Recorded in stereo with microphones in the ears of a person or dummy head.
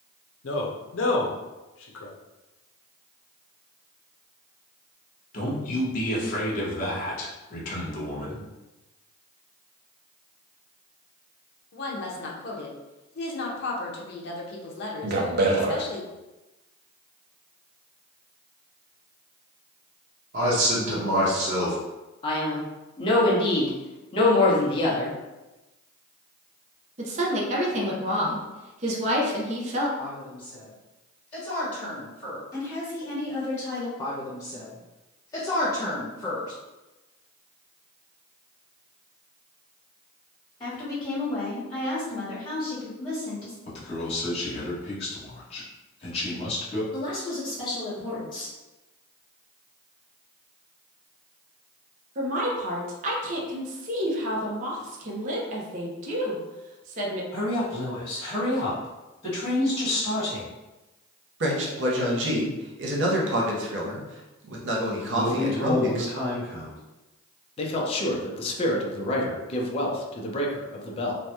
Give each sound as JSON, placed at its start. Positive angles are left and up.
{"t": 0.4, "sound": "a man speaking", "side_deg": 85, "distance_m": 0.7}
{"t": 5.3, "sound": "a man speaking", "side_deg": 55, "distance_m": 1.2}
{"t": 11.7, "sound": "a woman speaking", "side_deg": 70, "distance_m": 0.9}
{"t": 15.0, "sound": "a man speaking", "side_deg": -60, "distance_m": 0.6}
{"t": 20.3, "sound": "a man speaking", "side_deg": -50, "distance_m": 0.9}
{"t": 22.2, "sound": "a man speaking", "side_deg": 35, "distance_m": 1.3}
{"t": 27.0, "sound": "a woman speaking", "side_deg": -40, "distance_m": 0.6}
{"t": 30.0, "sound": "a woman speaking", "side_deg": 30, "distance_m": 1.8}
{"t": 32.5, "sound": "a woman speaking", "side_deg": 20, "distance_m": 1.7}
{"t": 34.0, "sound": "a woman speaking", "side_deg": 20, "distance_m": 0.6}
{"t": 40.6, "sound": "a woman speaking", "side_deg": 25, "distance_m": 1.9}
{"t": 43.6, "sound": "a man speaking", "side_deg": 40, "distance_m": 1.7}
{"t": 46.9, "sound": "a woman speaking", "side_deg": 30, "distance_m": 1.4}
{"t": 52.1, "sound": "a woman speaking", "side_deg": -45, "distance_m": 0.7}
{"t": 57.3, "sound": "a woman speaking", "side_deg": 20, "distance_m": 1.7}
{"t": 61.4, "sound": "a man speaking", "side_deg": -65, "distance_m": 0.7}
{"t": 65.1, "sound": "a man speaking", "side_deg": -70, "distance_m": 1.4}
{"t": 67.6, "sound": "a man speaking", "side_deg": 35, "distance_m": 0.7}